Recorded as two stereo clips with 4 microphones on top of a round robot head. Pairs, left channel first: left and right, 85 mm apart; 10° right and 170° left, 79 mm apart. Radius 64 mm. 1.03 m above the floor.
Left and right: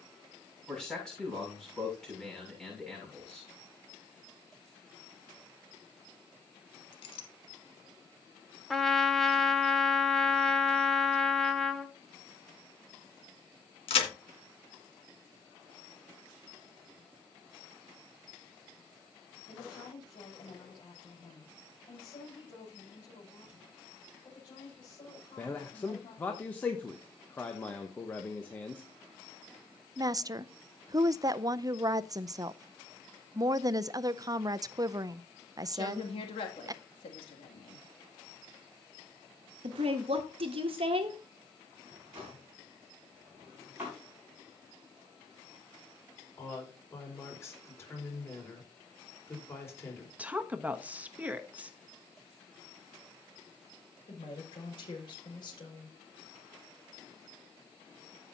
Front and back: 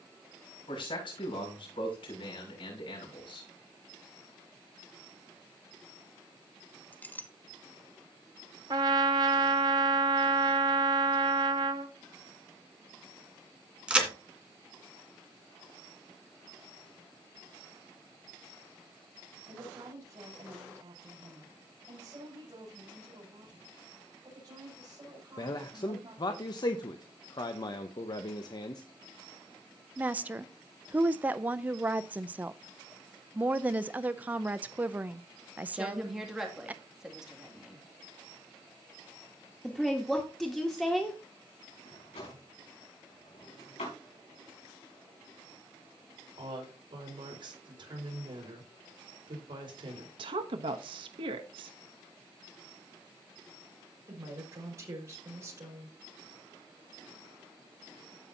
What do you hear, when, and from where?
0.7 s a man speaking: straight ahead, 7 m
6.9 s a clink: 60° left, 1.4 m
8.7 s a trumpet: straight behind, 0.8 m
13.9 s a crack: 95° left, 2.5 m
19.5 s a woman speaking: 120° left, 7 m
25.4 s a man speaking: 20° left, 0.9 m
30.0 s a woman speaking: 120° right, 0.5 m
35.7 s a woman speaking: 90° left, 2.5 m
39.6 s a woman speaking: 95° right, 1.1 m
41.9 s a drawer: 20° right, 4.5 m
46.4 s a woman speaking: 150° left, 5 m
50.2 s a woman speaking: 160° right, 0.9 m
54.1 s a woman speaking: 120° left, 5 m